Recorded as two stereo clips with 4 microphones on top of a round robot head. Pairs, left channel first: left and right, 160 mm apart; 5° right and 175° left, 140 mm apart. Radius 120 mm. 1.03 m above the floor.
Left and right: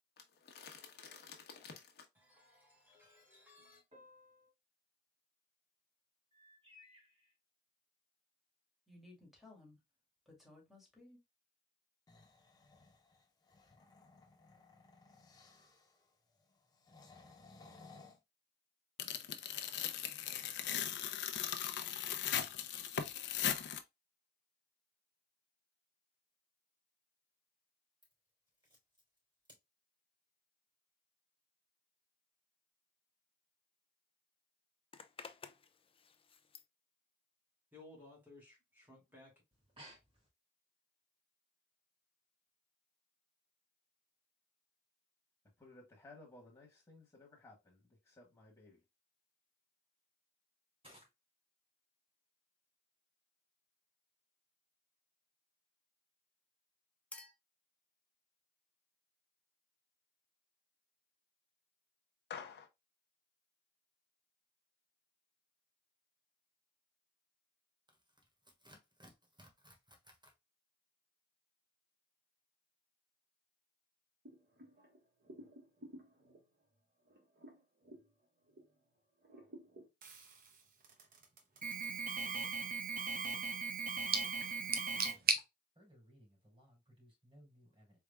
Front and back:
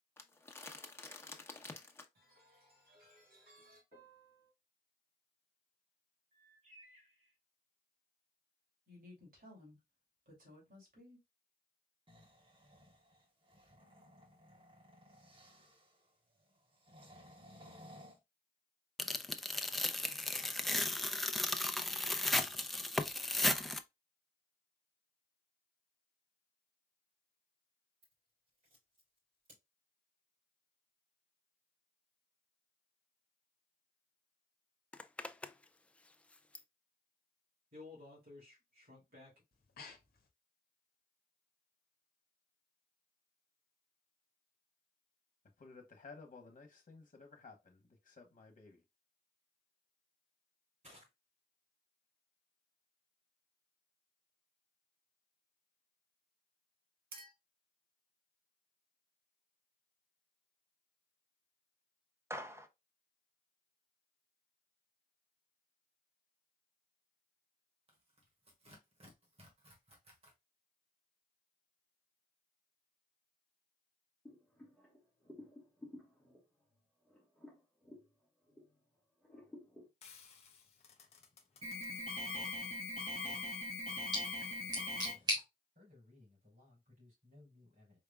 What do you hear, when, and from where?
0.2 s crumpling: 65° left, 0.9 m
2.1 s a chime: 170° right, 2 m
3.9 s a piano: 140° right, 2 m
6.3 s a bird: 145° right, 1.9 m
8.9 s a woman speaking: straight behind, 2.5 m
12.1 s snoring: 145° left, 0.7 m
19.0 s tearing paper: 80° left, 0.6 m
28.0 s scissors: 155° right, 3.5 m
34.9 s a zipper: 70° left, 0.6 m
37.7 s a man speaking: 170° right, 2.5 m
39.5 s breathing: 25° right, 1.0 m
45.5 s a man speaking: 20° left, 1.1 m
50.8 s crushing: 145° right, 3.5 m
57.1 s a clink: 175° left, 1.0 m
62.3 s a gunshot: 100° left, 0.6 m
67.9 s tearing paper: 150° right, 1.5 m
74.2 s boiling: 90° right, 1.6 m
80.0 s frying: 55° right, 0.7 m
81.6 s an alarm: 125° right, 1.0 m
84.1 s a splash: 120° right, 0.7 m
85.8 s a man speaking: 150° right, 3.5 m